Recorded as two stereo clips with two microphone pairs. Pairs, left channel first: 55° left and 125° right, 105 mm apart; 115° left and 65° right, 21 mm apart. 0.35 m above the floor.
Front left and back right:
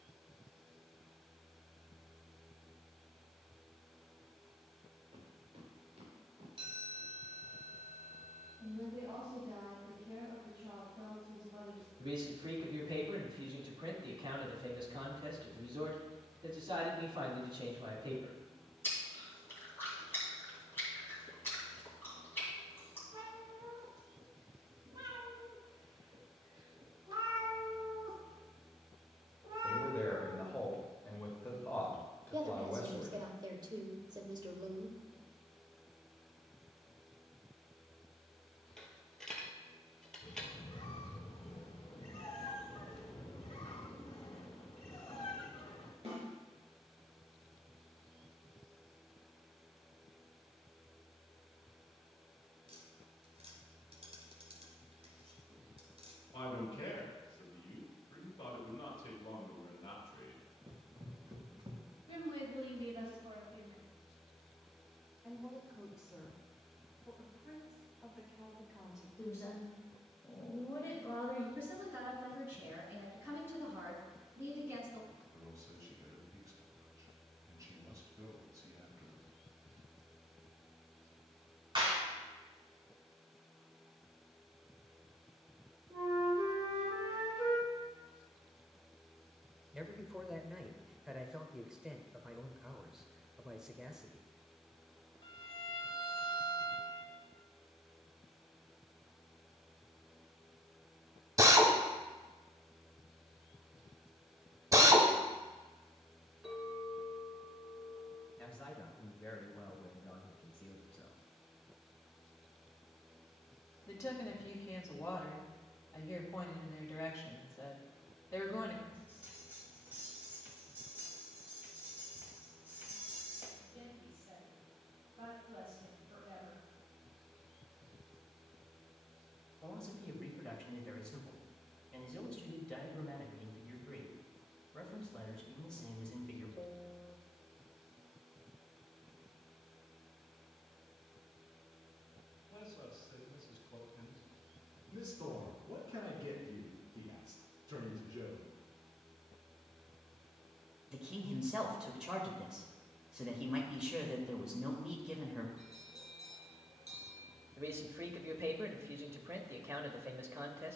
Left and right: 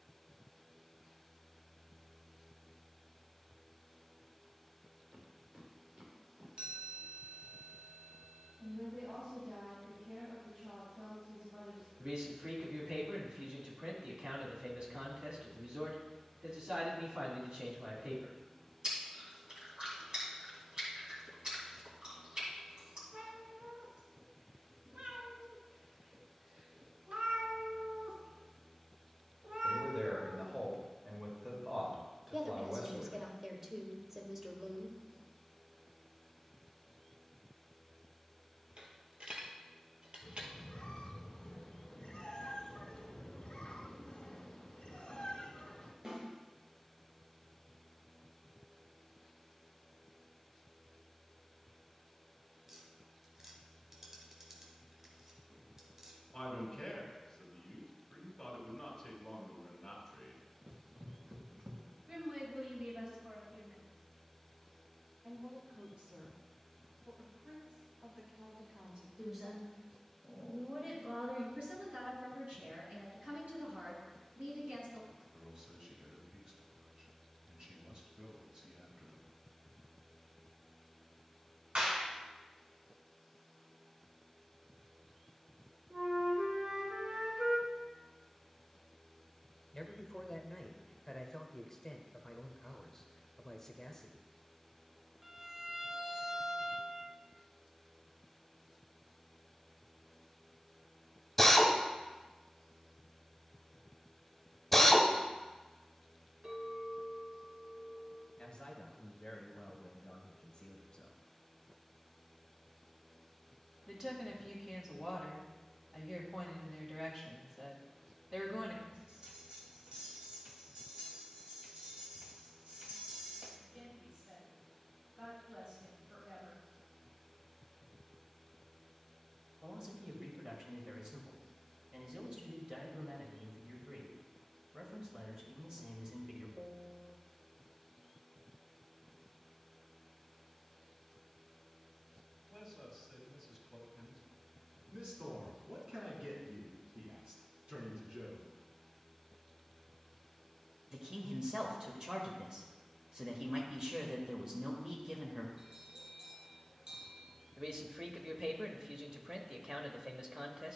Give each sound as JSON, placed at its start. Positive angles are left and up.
{"t": 5.1, "sound": "footsteps", "azimuth_deg": -100, "distance_m": 2.5}
{"t": 6.6, "sound": "a chime", "azimuth_deg": -85, "distance_m": 3.0}
{"t": 8.6, "sound": "a woman speaking", "azimuth_deg": -80, "distance_m": 2.0}
{"t": 12.0, "sound": "a man speaking", "azimuth_deg": -85, "distance_m": 2.5}
{"t": 18.8, "sound": "chewing", "azimuth_deg": -15, "distance_m": 3.0}
{"t": 23.1, "sound": "a cat meowing", "azimuth_deg": -75, "distance_m": 1.8}
{"t": 29.6, "sound": "a man speaking", "azimuth_deg": 0, "distance_m": 1.3}
{"t": 32.3, "sound": "a woman speaking", "azimuth_deg": -125, "distance_m": 1.1}
{"t": 38.8, "sound": "a dropped coin", "azimuth_deg": -35, "distance_m": 1.4}
{"t": 40.2, "sound": "a squeak", "azimuth_deg": 75, "distance_m": 1.4}
{"t": 46.0, "sound": "a snare drum", "azimuth_deg": -105, "distance_m": 4.0}
{"t": 52.7, "sound": "tapping", "azimuth_deg": -130, "distance_m": 1.9}
{"t": 56.3, "sound": "a man speaking", "azimuth_deg": 35, "distance_m": 1.9}
{"t": 60.7, "sound": "running footsteps", "azimuth_deg": -70, "distance_m": 2.5}
{"t": 62.1, "sound": "a woman speaking", "azimuth_deg": -105, "distance_m": 3.0}
{"t": 65.2, "sound": "a woman speaking", "azimuth_deg": -45, "distance_m": 2.5}
{"t": 69.2, "sound": "a woman speaking", "azimuth_deg": 5, "distance_m": 1.2}
{"t": 71.5, "sound": "a woman speaking", "azimuth_deg": -60, "distance_m": 3.5}
{"t": 75.1, "sound": "a man speaking", "azimuth_deg": -80, "distance_m": 2.0}
{"t": 81.8, "sound": "a clap", "azimuth_deg": -85, "distance_m": 3.0}
{"t": 85.9, "sound": "a flute", "azimuth_deg": -75, "distance_m": 4.0}
{"t": 89.7, "sound": "a man speaking", "azimuth_deg": 155, "distance_m": 0.8}
{"t": 95.2, "sound": "a violin", "azimuth_deg": 0, "distance_m": 0.5}
{"t": 101.4, "sound": "a drill", "azimuth_deg": -165, "distance_m": 1.0}
{"t": 106.4, "sound": "a clink", "azimuth_deg": -45, "distance_m": 3.5}
{"t": 108.4, "sound": "a man speaking", "azimuth_deg": 115, "distance_m": 1.1}
{"t": 113.9, "sound": "a woman speaking", "azimuth_deg": 0, "distance_m": 2.0}
{"t": 118.9, "sound": "a bell", "azimuth_deg": -55, "distance_m": 1.4}
{"t": 123.6, "sound": "a woman speaking", "azimuth_deg": -95, "distance_m": 4.0}
{"t": 129.6, "sound": "a man speaking", "azimuth_deg": -30, "distance_m": 1.9}
{"t": 136.6, "sound": "a piano", "azimuth_deg": -10, "distance_m": 0.8}
{"t": 142.5, "sound": "a man speaking", "azimuth_deg": 10, "distance_m": 2.0}
{"t": 144.9, "sound": "a man speaking", "azimuth_deg": -75, "distance_m": 3.5}
{"t": 150.9, "sound": "a man speaking", "azimuth_deg": -50, "distance_m": 1.1}
{"t": 155.6, "sound": "a bell", "azimuth_deg": -120, "distance_m": 3.0}
{"t": 157.6, "sound": "a man speaking", "azimuth_deg": -75, "distance_m": 1.0}